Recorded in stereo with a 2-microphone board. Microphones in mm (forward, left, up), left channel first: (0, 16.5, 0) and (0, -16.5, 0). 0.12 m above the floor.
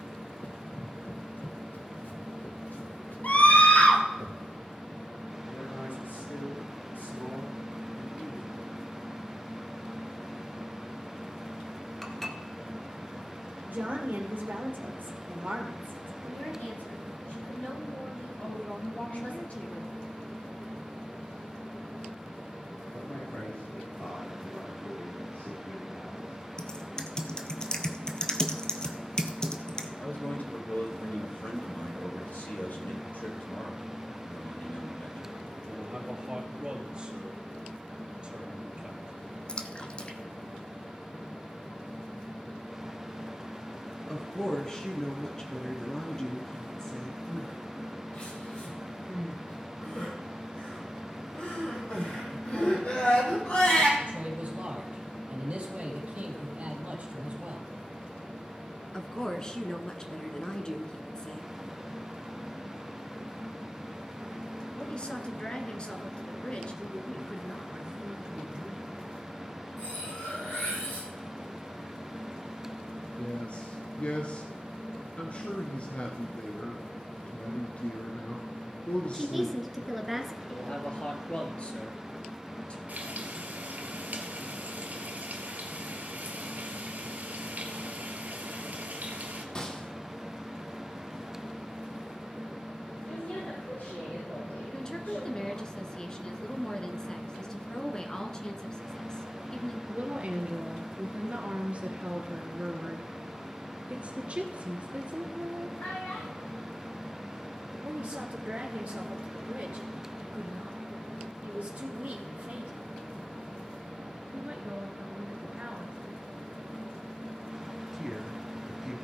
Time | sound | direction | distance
0.4 | running footsteps | 70° left (ahead or behind) | 0.9 m
3.2 | a scream | 45° left (ahead or behind) | 2 m
5.5 | a man speaking | 75° left (ahead or behind) | 6 m
12.0 | dishes clattering | 5° left (ahead or behind) | 1.2 m
13.7 | a woman speaking | 60° right (ahead or behind) | 2.5 m
16.2 | a woman speaking | 75° left (ahead or behind) | 6 m
18.4 | a woman speaking | 40° left (ahead or behind) | 2 m
22.9 | a man speaking | 70° left (ahead or behind) | 6 m
26.6 | typing on a keyboard | 25° left (ahead or behind) | 1.0 m
30.0 | a man speaking | 55° left (ahead or behind) | 3.5 m
35.7 | a man speaking | 25° right (ahead or behind) | 2.5 m
39.5 | a splash | 30° left (ahead or behind) | 0.9 m
44.1 | a woman speaking | 15° left (ahead or behind) | 1.6 m
47.3 | crying | 40° left (ahead or behind) | 4.5 m
54.0 | a man speaking | 40° right (ahead or behind) | 3.5 m
58.9 | a woman speaking | 20° left (ahead or behind) | 1.1 m
64.7 | a woman speaking | 30° left (ahead or behind) | 1.4 m
66.7 | a man speaking | 30° right (ahead or behind) | 1.5 m
69.8 | cutlery clinking | 60° left (ahead or behind) | 6.5 m
73.2 | a man speaking | 40° left (ahead or behind) | 1.3 m
79.1 | a woman speaking | 5° right (ahead or behind) | 1.4 m
80.5 | a man speaking | 35° left (ahead or behind) | 1.9 m
82.9 | frying | 55° right (ahead or behind) | 1.4 m
89.5 | a gunshot | 20° left (ahead or behind) | 1.2 m
93.0 | a woman speaking | 65° left (ahead or behind) | 4 m
94.7 | a woman speaking | 20° left (ahead or behind) | 1.3 m
99.9 | a woman speaking | 40° right (ahead or behind) | 1.6 m
105.8 | a child speaking | 75° left (ahead or behind) | 6.5 m
107.8 | a woman speaking | 35° right (ahead or behind) | 1.6 m
114.3 | a woman speaking | 35° right (ahead or behind) | 2.0 m
117.9 | a man speaking | 10° right (ahead or behind) | 1.5 m